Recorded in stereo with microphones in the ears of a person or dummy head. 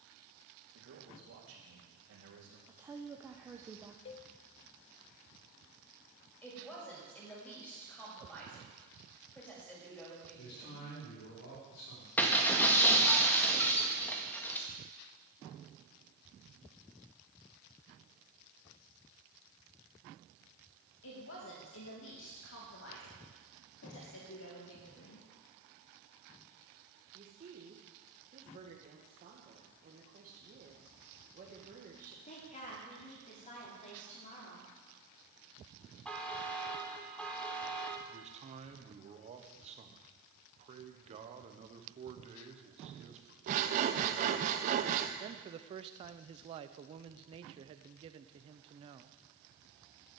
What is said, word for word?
The girl was watching me, and there was no... Tell you about her, Zuba. It wasn't in the least compromising, protested Ludo. This time you were off the song. It wasn't in the least compromising, protested Ludo indignantly. You see, this bird don't stumble, and the question is, whether birds should... Thank God we leave this vile place tomorrow. This time we were off the summit. Pray God another four days will see us. Then for the first time in his life, a woman's nature had been given to him to know.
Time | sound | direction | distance
0.7 | a man speaking | 75° right (ahead or behind) | 3.5 m
2.7 | a woman speaking | 15° right (ahead or behind) | 1.1 m
4.0 | a cowbell | 25° left (ahead or behind) | 0.7 m
6.4 | a woman speaking | 10° left (ahead or behind) | 7 m
10.3 | a man speaking | 60° left (ahead or behind) | 5 m
12.2 | breaking glass | 5° left (ahead or behind) | 1.6 m
16.2 | ticking | 60° left (ahead or behind) | 4.5 m
21.0 | a woman speaking | 70° left (ahead or behind) | 2.5 m
27.1 | a woman speaking | 45° right (ahead or behind) | 2 m
32.2 | a woman speaking | 40° left (ahead or behind) | 4.5 m
36.0 | a buzzer | 5° left (ahead or behind) | 1.5 m
38.1 | a man speaking | 35° right (ahead or behind) | 1.4 m
43.5 | sawing | 45° right (ahead or behind) | 1.0 m
45.2 | a man speaking | 30° right (ahead or behind) | 0.7 m